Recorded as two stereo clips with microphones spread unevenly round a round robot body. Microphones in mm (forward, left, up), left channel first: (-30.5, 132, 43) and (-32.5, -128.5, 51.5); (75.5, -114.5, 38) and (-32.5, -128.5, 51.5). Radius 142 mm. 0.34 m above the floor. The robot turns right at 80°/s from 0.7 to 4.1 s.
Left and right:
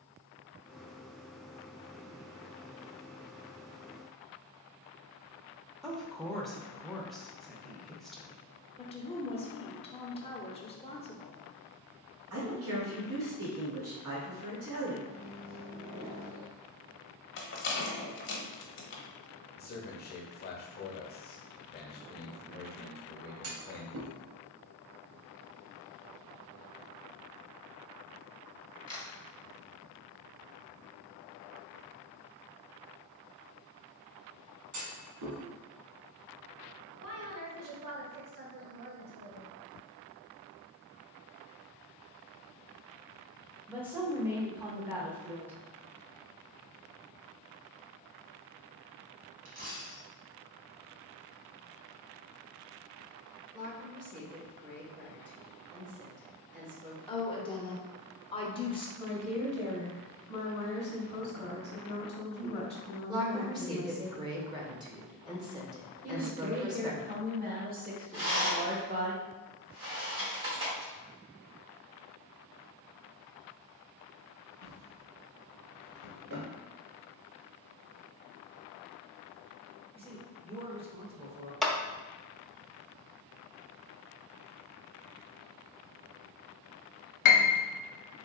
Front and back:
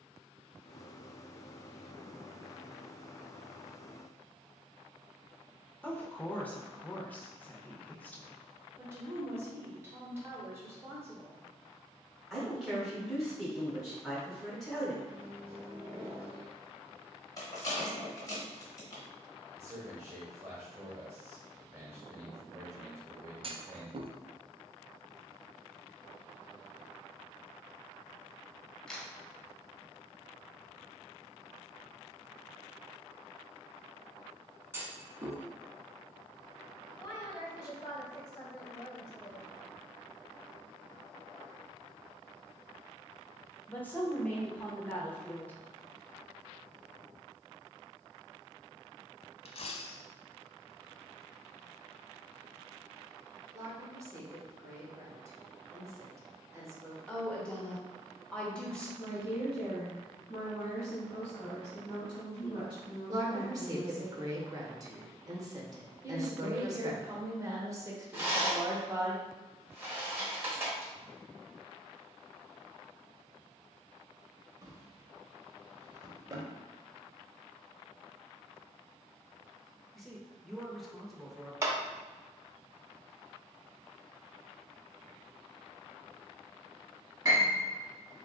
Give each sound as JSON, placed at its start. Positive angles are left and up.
{"t": 5.8, "sound": "a woman speaking", "azimuth_deg": 10, "distance_m": 0.9}
{"t": 8.8, "sound": "a woman speaking", "azimuth_deg": 125, "distance_m": 1.0}
{"t": 12.3, "sound": "a woman speaking", "azimuth_deg": -80, "distance_m": 1.9}
{"t": 15.0, "sound": "a microwave", "azimuth_deg": -100, "distance_m": 1.8}
{"t": 17.4, "sound": "a rattle", "azimuth_deg": 60, "distance_m": 1.0}
{"t": 19.6, "sound": "a man speaking", "azimuth_deg": 115, "distance_m": 1.2}
{"t": 23.4, "sound": "a clunk", "azimuth_deg": -130, "distance_m": 0.6}
{"t": 28.9, "sound": "a camera shutter", "azimuth_deg": -45, "distance_m": 0.8}
{"t": 34.7, "sound": "a clunk", "azimuth_deg": -105, "distance_m": 1.7}
{"t": 37.0, "sound": "a woman speaking", "azimuth_deg": -55, "distance_m": 1.5}
{"t": 43.7, "sound": "a woman speaking", "azimuth_deg": -15, "distance_m": 1.0}
{"t": 49.5, "sound": "a dropped coin", "azimuth_deg": -25, "distance_m": 0.6}
{"t": 53.5, "sound": "a woman speaking", "azimuth_deg": -125, "distance_m": 1.6}
{"t": 57.1, "sound": "a woman speaking", "azimuth_deg": 60, "distance_m": 0.9}
{"t": 59.0, "sound": "a woman speaking", "azimuth_deg": 130, "distance_m": 1.4}
{"t": 63.1, "sound": "a woman speaking", "azimuth_deg": -150, "distance_m": 1.3}
{"t": 66.0, "sound": "a woman speaking", "azimuth_deg": -120, "distance_m": 1.4}
{"t": 68.1, "sound": "a rattle", "azimuth_deg": -100, "distance_m": 1.9}
{"t": 74.6, "sound": "a drawer", "azimuth_deg": -110, "distance_m": 1.1}
{"t": 80.0, "sound": "a man speaking", "azimuth_deg": -65, "distance_m": 1.1}
{"t": 81.6, "sound": "a clap", "azimuth_deg": 170, "distance_m": 0.7}
{"t": 87.2, "sound": "a piano", "azimuth_deg": 115, "distance_m": 0.6}